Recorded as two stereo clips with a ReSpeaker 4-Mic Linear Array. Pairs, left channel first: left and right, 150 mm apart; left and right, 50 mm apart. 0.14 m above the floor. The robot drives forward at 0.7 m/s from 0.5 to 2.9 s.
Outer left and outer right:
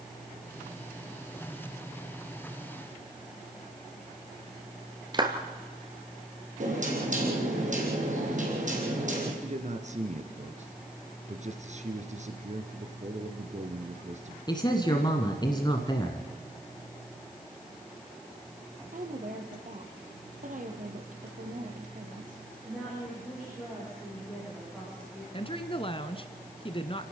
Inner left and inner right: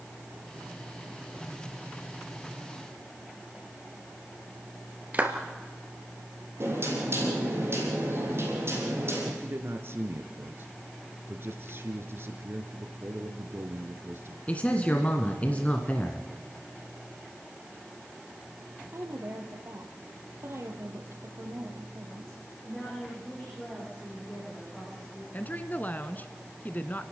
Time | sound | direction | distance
5.1 | a clap | 30° right (ahead or behind) | 1.9 m
6.6 | knocking | 55° right (ahead or behind) | 5 m
9.4 | a man speaking | 50° right (ahead or behind) | 2 m
14.5 | a man speaking | 30° left (ahead or behind) | 1.8 m
18.9 | a woman speaking | 55° right (ahead or behind) | 3.5 m
22.6 | a woman speaking | 5° right (ahead or behind) | 8 m
25.3 | a woman speaking | 35° left (ahead or behind) | 1.3 m